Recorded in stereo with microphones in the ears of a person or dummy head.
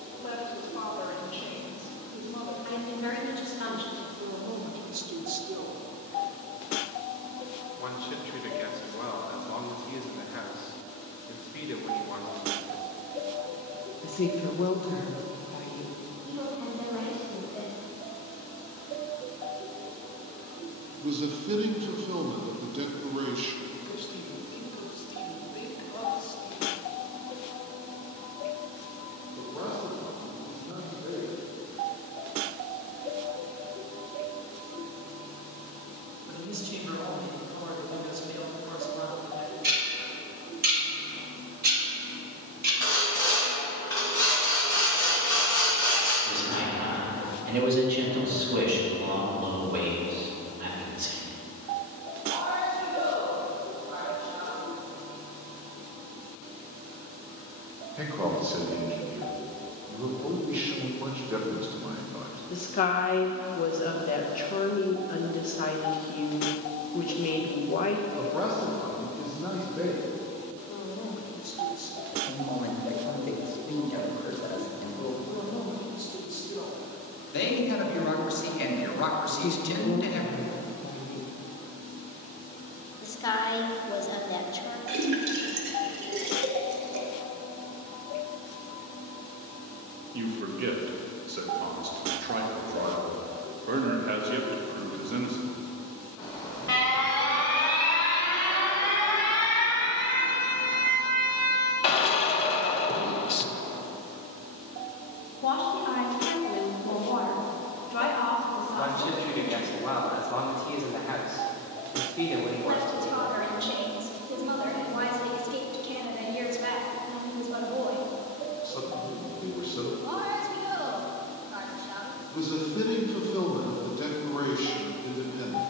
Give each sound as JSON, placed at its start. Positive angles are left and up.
{"t": 0.2, "sound": "a woman speaking", "side_deg": 40, "distance_m": 1.4}
{"t": 2.6, "sound": "a woman speaking", "side_deg": 60, "distance_m": 1.4}
{"t": 4.2, "sound": "a woman speaking", "side_deg": -75, "distance_m": 0.7}
{"t": 7.8, "sound": "a man speaking", "side_deg": 45, "distance_m": 0.7}
{"t": 14.0, "sound": "a woman speaking", "side_deg": 50, "distance_m": 0.6}
{"t": 16.2, "sound": "a woman speaking", "side_deg": 0, "distance_m": 1.1}
{"t": 21.0, "sound": "a man speaking", "side_deg": -35, "distance_m": 0.5}
{"t": 23.7, "sound": "a man speaking", "side_deg": 25, "distance_m": 1.2}
{"t": 29.4, "sound": "a man speaking", "side_deg": 0, "distance_m": 1.5}
{"t": 36.3, "sound": "a man speaking", "side_deg": -75, "distance_m": 2.0}
{"t": 39.6, "sound": "ticking", "side_deg": -45, "distance_m": 1.5}
{"t": 42.8, "sound": "sawing", "side_deg": 20, "distance_m": 2.0}
{"t": 46.2, "sound": "a man speaking", "side_deg": -45, "distance_m": 1.3}
{"t": 52.2, "sound": "a woman speaking", "side_deg": -15, "distance_m": 1.9}
{"t": 58.0, "sound": "a man speaking", "side_deg": -5, "distance_m": 0.9}
{"t": 62.5, "sound": "a woman speaking", "side_deg": 45, "distance_m": 0.7}
{"t": 68.2, "sound": "a man speaking", "side_deg": 0, "distance_m": 0.8}
{"t": 70.7, "sound": "a woman speaking", "side_deg": 75, "distance_m": 1.1}
{"t": 72.1, "sound": "a man speaking", "side_deg": 40, "distance_m": 1.1}
{"t": 75.3, "sound": "a woman speaking", "side_deg": 25, "distance_m": 1.4}
{"t": 77.3, "sound": "a man speaking", "side_deg": 60, "distance_m": 1.1}
{"t": 79.3, "sound": "a woman speaking", "side_deg": 45, "distance_m": 0.6}
{"t": 83.0, "sound": "a woman speaking", "side_deg": 15, "distance_m": 0.6}
{"t": 84.9, "sound": "a splash", "side_deg": -55, "distance_m": 0.7}
{"t": 90.1, "sound": "a man speaking", "side_deg": -45, "distance_m": 0.6}
{"t": 96.2, "sound": "an alarm", "side_deg": 20, "distance_m": 1.3}
{"t": 101.8, "sound": "a drill", "side_deg": 30, "distance_m": 0.6}
{"t": 105.4, "sound": "a woman speaking", "side_deg": 50, "distance_m": 1.1}
{"t": 108.8, "sound": "a man speaking", "side_deg": 15, "distance_m": 1.3}
{"t": 112.6, "sound": "a woman speaking", "side_deg": -50, "distance_m": 1.3}
{"t": 118.6, "sound": "a man speaking", "side_deg": 25, "distance_m": 1.1}
{"t": 120.0, "sound": "a woman speaking", "side_deg": -15, "distance_m": 0.5}
{"t": 122.3, "sound": "a man speaking", "side_deg": 15, "distance_m": 1.3}